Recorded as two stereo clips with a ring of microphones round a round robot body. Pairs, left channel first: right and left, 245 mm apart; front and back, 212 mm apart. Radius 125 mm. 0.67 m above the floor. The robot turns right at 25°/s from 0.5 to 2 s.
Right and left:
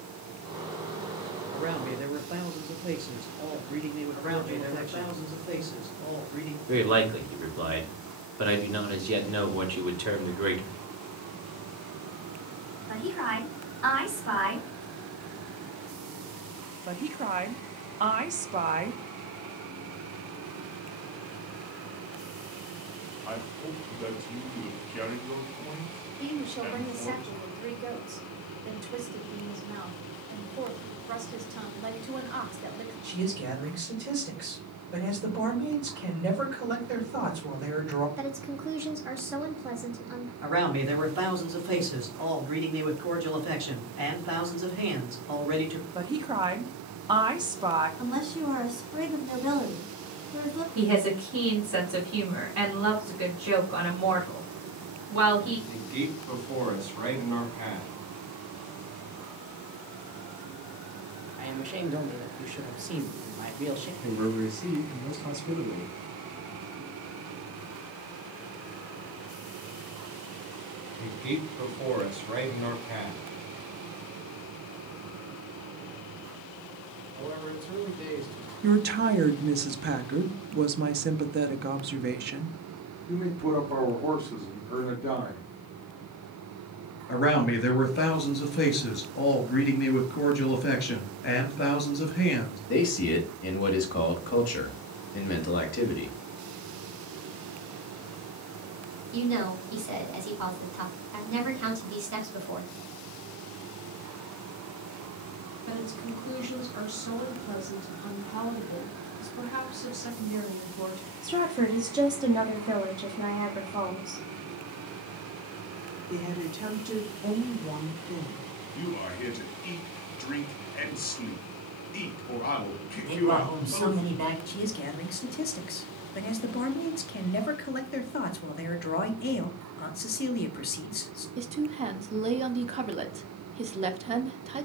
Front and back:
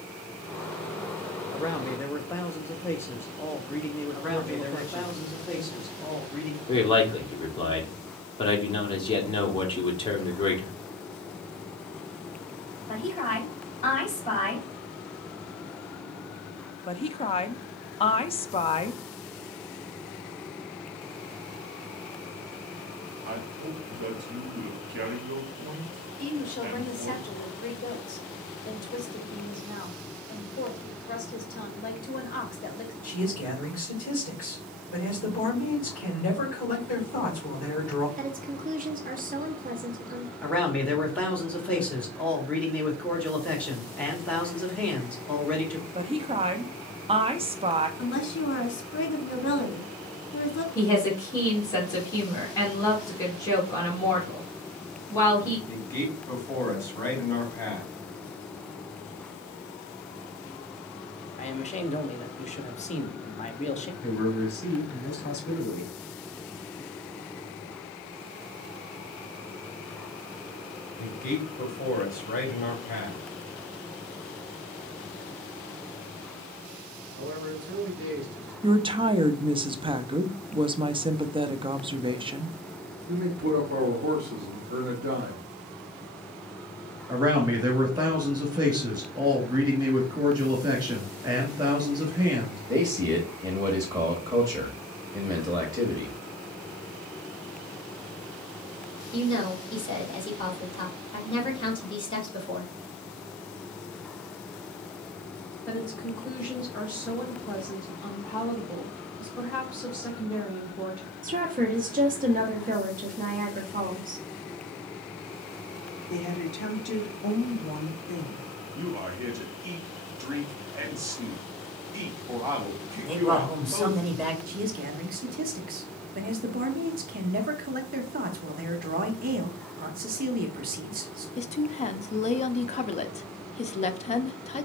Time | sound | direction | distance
1.5 | a man speaking | 60° left | 0.6 m
4.1 | a man speaking | 90° left | 1.8 m
6.7 | a man speaking | 65° left | 1.7 m
12.9 | a woman speaking | 55° left | 3 m
16.9 | a woman speaking | 45° left | 0.6 m
23.2 | a woman speaking | 175° left | 1.5 m
26.2 | a woman speaking | 50° left | 3 m
33.0 | a man speaking | 50° left | 2.5 m
38.2 | a woman speaking | 165° left | 1.2 m
40.4 | a man speaking | 85° left | 2.5 m
46.0 | a woman speaking | 145° left | 0.7 m
48.0 | a woman speaking | 20° left | 1.6 m
50.8 | a woman speaking | 70° left | 2.5 m
55.7 | a man speaking | 75° left | 3 m
61.4 | a man speaking | 45° left | 1.1 m
64.0 | a man speaking | 35° left | 2 m
71.0 | a man speaking | 45° left | 3 m
77.2 | a man speaking | 155° left | 1.9 m
78.6 | a woman speaking | 120° left | 0.6 m
83.1 | a man speaking | 160° left | 1.4 m
87.1 | a man speaking | 115° right | 1.6 m
92.7 | a man speaking | 115° right | 1.0 m
99.1 | a woman speaking | 65° left | 2.5 m
105.7 | a woman speaking | 70° left | 2.5 m
111.2 | a woman speaking | 155° left | 1.4 m
116.1 | a woman speaking | 20° left | 1.9 m
118.8 | a man speaking | 110° right | 1.1 m
123.1 | a man speaking | 90° left | 2.5 m
124.5 | a man speaking | 135° right | 0.8 m
131.4 | a woman speaking | 40° left | 0.6 m